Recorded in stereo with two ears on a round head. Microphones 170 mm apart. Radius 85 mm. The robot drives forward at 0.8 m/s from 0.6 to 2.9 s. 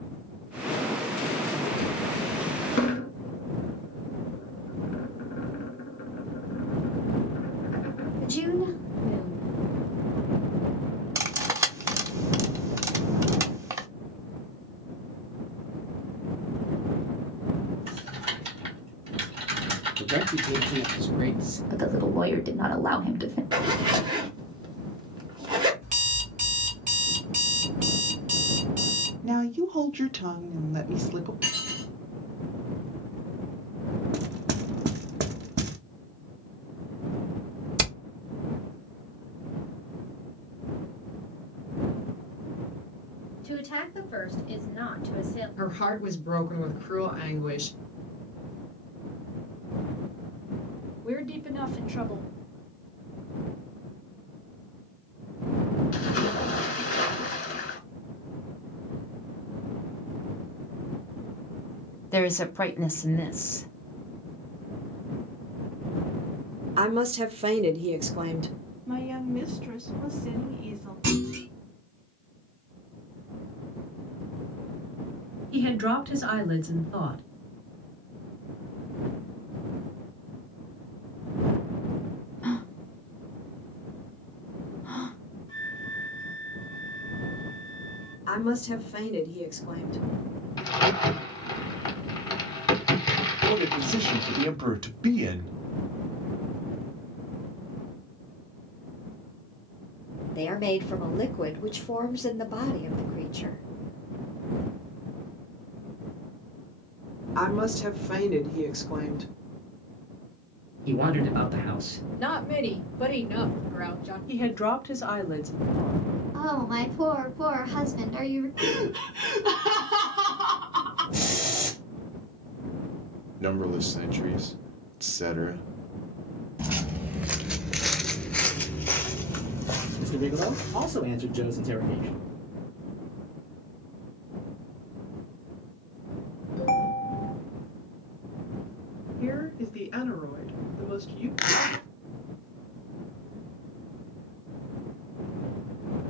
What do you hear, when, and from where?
2.8 s a dropped coin: 45° left (ahead or behind), 1.5 m
8.2 s a woman speaking: 10° left (ahead or behind), 1.7 m
11.2 s cutlery clinking: 15° right (ahead or behind), 0.7 m
17.9 s typing on a keyboard: 30° right (ahead or behind), 2.0 m
20.0 s a man speaking: 25° right (ahead or behind), 0.7 m
21.7 s a woman speaking: 15° right (ahead or behind), 1.3 m
23.5 s a zipper: 25° right (ahead or behind), 1.2 m
25.8 s an alarm clock: 40° right (ahead or behind), 1.8 m
29.2 s a woman speaking: 40° right (ahead or behind), 0.8 m
31.4 s dishes clattering: 10° right (ahead or behind), 2.5 m
34.1 s knocking: 60° right (ahead or behind), 0.7 m
37.8 s hammering: 65° right (ahead or behind), 1.1 m
43.4 s a woman speaking: 30° left (ahead or behind), 1.6 m
45.6 s a woman speaking: 40° left (ahead or behind), 1.6 m
51.0 s a woman speaking: centre (ahead or behind), 1.5 m
55.9 s a splash: 45° left (ahead or behind), 1.5 m
62.1 s a woman speaking: 15° left (ahead or behind), 0.7 m
66.8 s a woman speaking: 30° right (ahead or behind), 0.7 m
68.9 s a woman speaking: 5° right (ahead or behind), 1.2 m
71.0 s a clunk: 70° right (ahead or behind), 1.9 m
75.5 s a woman speaking: 70° right (ahead or behind), 2.5 m
82.4 s a gasp: 10° left (ahead or behind), 0.8 m
85.5 s a flute: 25° left (ahead or behind), 1.4 m
88.3 s a woman speaking: 30° left (ahead or behind), 1.7 m
90.6 s a crack: 20° left (ahead or behind), 1.9 m
93.4 s a man speaking: 25° right (ahead or behind), 1.0 m
100.3 s a woman speaking: 20° left (ahead or behind), 0.7 m
107.3 s a woman speaking: centre (ahead or behind), 1.2 m
110.9 s a man speaking: 45° right (ahead or behind), 1.5 m
112.2 s a woman speaking: 5° left (ahead or behind), 2 m
114.3 s a woman speaking: 15° left (ahead or behind), 1.0 m
116.3 s a woman speaking: 20° right (ahead or behind), 1.5 m
118.6 s laughter: 20° right (ahead or behind), 2 m
121.1 s a hiss: centre (ahead or behind), 2.5 m
123.4 s a man speaking: 35° right (ahead or behind), 0.8 m
126.6 s footsteps: 10° right (ahead or behind), 0.8 m; by 131.0 s 15° left (ahead or behind), 1.7 m
130.0 s a man speaking: 15° right (ahead or behind), 1.0 m
136.6 s a ringtone: 50° left (ahead or behind), 0.9 m
139.2 s a woman speaking: 35° left (ahead or behind), 1.8 m
141.4 s a zipper: 50° left (ahead or behind), 0.6 m